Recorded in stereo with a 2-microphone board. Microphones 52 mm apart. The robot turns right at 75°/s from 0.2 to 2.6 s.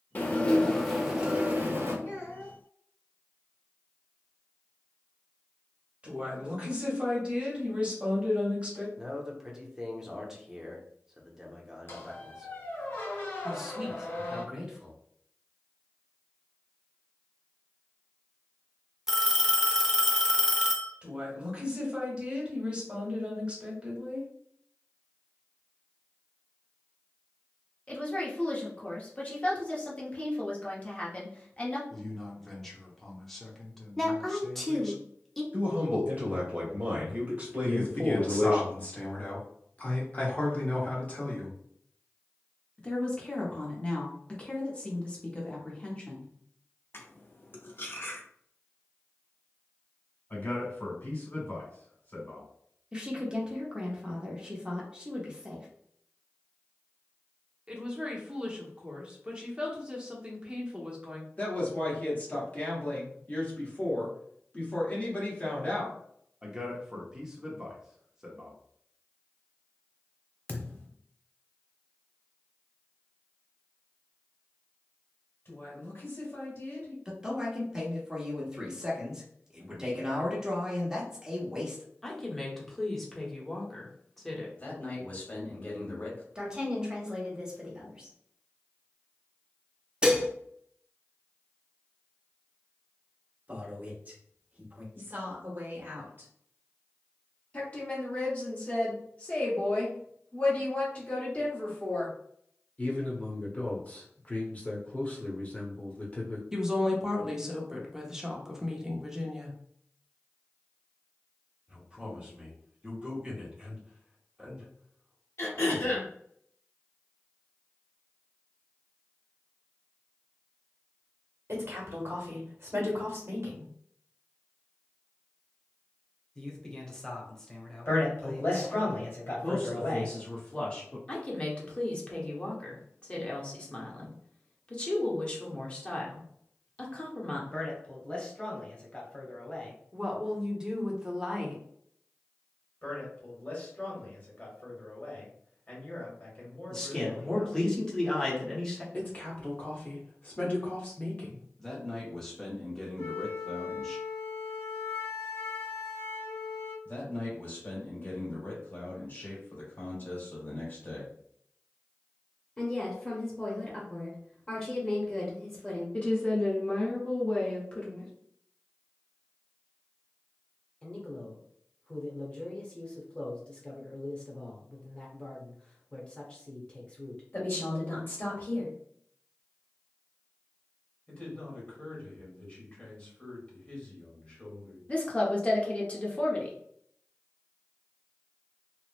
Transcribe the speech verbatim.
Do I look as if I did? He responded unexpectedly. No, the pretty things aren't here, said the demigod in buttons. How sweet and how grateful. Do I look as if I did? He responded unexpectedly. It was very foolish, of course, but she felt as if something painful was going to happen, and no- Will you not venture upon a second and Now more I, say, too. please? To a humble intellect like mine, he would explain his Edith full began to sob relation. and stammered out, I, I hardly know how to tell you. There was care upon it now, a care that seemed to speak of apprehension. I got it for a piece of advice, said Bob. If she could get to her grandfather, she thought, she would be safe. It was very foolish, of course, but she felt as if something painful was going. That was why he had stopped gambling years before, before anybody found out. I got it for a piece of advice, said Bob. Do I look as if I did? But though I can paint it for you in three seconds, it would take an hour to dry, and that's a waste. I can make to please Peggy Walker, said it. That night was spent in getting the red. D'Artagnan translated this for the others. Follow it. He pointed. He saw a way out. Pecked him in the ribs and said, Say, boy, what do you want to go to Denver for? Even among adults, dreams that closely resemble the typical. He was only partly sobered by the shock of meeting Virginia. Now promise me, you'll go in it and... and... It's capital coffee. Smedjakov's making. The youth began to sob and stammered out. Burn it less strongly as it got Most further away. Most of the faces were flushed, but... I can make to please Peggy Walker, said Elsie, smiling. But she will wish for more style. A compromise. Burnett pulled less strongly as it got further away. What will you do with the light? Burnett pulled less strongly as it got further away, and Europe beckoned more. The skin, more pleasing to the eye than any second. It's capital coffee. Smedjakov's making. That night was spent in getting the red cloud and. Sh that night was spent in getting the red cloud in shape for the contests of the next day. And yet, from his boyhood upward, Archie had made good his footing. It is an admirable way of putting it. And Niccolo, who the luxurious use of clothes discovered earliest of all, within that garden where such seed takes root. But Michel did not stop here. It did not occur to him that she transferred to his young shoulders. This club was dedicated to deformity.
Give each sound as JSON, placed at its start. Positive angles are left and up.
{"t": 0.1, "sound": "dishes clattering", "azimuth_deg": 125, "distance_m": 0.8}
{"t": 2.0, "sound": "a child speaking", "azimuth_deg": 55, "distance_m": 1.1}
{"t": 6.0, "sound": "a woman speaking", "side_deg": -25, "distance_m": 1.3}
{"t": 9.0, "sound": "a man speaking", "side_deg": -10, "distance_m": 0.7}
{"t": 11.9, "sound": "a squeak", "side_deg": 55, "distance_m": 1.6}
{"t": 13.4, "sound": "a man speaking", "side_deg": -15, "distance_m": 0.8}
{"t": 19.1, "sound": "a phone ringing", "side_deg": -10, "distance_m": 0.6}
{"t": 21.0, "sound": "a woman speaking", "side_deg": -20, "distance_m": 1.2}
{"t": 27.9, "sound": "a woman speaking", "side_deg": 30, "distance_m": 0.8}
{"t": 31.9, "sound": "a man speaking", "side_deg": 5, "distance_m": 0.8}
{"t": 34.0, "sound": "a woman speaking", "side_deg": 5, "distance_m": 0.7}
{"t": 35.5, "sound": "a man speaking", "side_deg": -35, "distance_m": 1.4}
{"t": 37.6, "sound": "a man speaking", "side_deg": 35, "distance_m": 1.1}
{"t": 42.8, "sound": "a woman speaking", "side_deg": 25, "distance_m": 0.7}
{"t": 46.9, "sound": "cutlery clinking", "side_deg": 45, "distance_m": 0.5}
{"t": 50.3, "sound": "a man speaking", "side_deg": 45, "distance_m": 1.9}
{"t": 52.9, "sound": "a woman speaking", "side_deg": -20, "distance_m": 0.7}
{"t": 57.7, "sound": "a woman speaking", "side_deg": -20, "distance_m": 0.8}
{"t": 61.4, "sound": "a woman speaking", "side_deg": 30, "distance_m": 1.1}
{"t": 66.4, "sound": "a man speaking", "side_deg": -10, "distance_m": 0.7}
{"t": 70.5, "sound": "a thud", "side_deg": 35, "distance_m": 0.6}
{"t": 75.5, "sound": "a woman speaking", "side_deg": 50, "distance_m": 1.9}
{"t": 77.0, "sound": "a man speaking", "side_deg": -10, "distance_m": 1.0}
{"t": 82.0, "sound": "a woman speaking", "side_deg": 5, "distance_m": 0.9}
{"t": 84.6, "sound": "a man speaking", "side_deg": 35, "distance_m": 1.4}
{"t": 86.3, "sound": "a woman speaking", "side_deg": -15, "distance_m": 1.2}
{"t": 90.0, "sound": "dishes clattering", "side_deg": -20, "distance_m": 0.5}
{"t": 93.5, "sound": "a man speaking", "side_deg": -30, "distance_m": 1.0}
{"t": 95.0, "sound": "a woman speaking", "side_deg": -45, "distance_m": 1.2}
{"t": 97.5, "sound": "a woman speaking", "side_deg": 30, "distance_m": 1.4}
{"t": 102.8, "sound": "a man speaking", "side_deg": 30, "distance_m": 1.0}
{"t": 106.5, "sound": "a woman speaking", "side_deg": -10, "distance_m": 0.7}
{"t": 111.7, "sound": "a man speaking", "side_deg": -20, "distance_m": 1.6}
{"t": 115.4, "sound": "throat clearing", "side_deg": 65, "distance_m": 1.4}
{"t": 121.5, "sound": "a woman speaking", "side_deg": -55, "distance_m": 1.3}
{"t": 126.3, "sound": "a man speaking", "side_deg": 10, "distance_m": 0.9}
{"t": 127.8, "sound": "a man speaking", "side_deg": 55, "distance_m": 1.8}
{"t": 129.4, "sound": "a man speaking", "side_deg": 25, "distance_m": 0.8}
{"t": 131.1, "sound": "a woman speaking", "side_deg": 25, "distance_m": 0.9}
{"t": 137.5, "sound": "a man speaking", "side_deg": 25, "distance_m": 1.1}
{"t": 139.9, "sound": "a woman speaking", "side_deg": -15, "distance_m": 0.7}
{"t": 142.8, "sound": "a man speaking", "side_deg": 40, "distance_m": 1.3}
{"t": 146.7, "sound": "a man speaking", "side_deg": 15, "distance_m": 0.9}
{"t": 148.9, "sound": "a woman speaking", "side_deg": 30, "distance_m": 1.1}
{"t": 151.6, "sound": "a man speaking", "side_deg": 10, "distance_m": 0.7}
{"t": 153.0, "sound": "a flute", "side_deg": 65, "distance_m": 1.2}
{"t": 156.8, "sound": "a man speaking", "side_deg": 45, "distance_m": 1.8}
{"t": 162.6, "sound": "a woman speaking", "side_deg": 20, "distance_m": 0.9}
{"t": 165.9, "sound": "a woman speaking", "side_deg": 30, "distance_m": 0.8}
{"t": 170.8, "sound": "a man speaking", "side_deg": 20, "distance_m": 1.0}
{"t": 177.3, "sound": "a woman speaking", "side_deg": 40, "distance_m": 1.5}
{"t": 181.1, "sound": "a man speaking", "side_deg": 30, "distance_m": 1.6}
{"t": 184.9, "sound": "a woman speaking", "side_deg": 25, "distance_m": 0.8}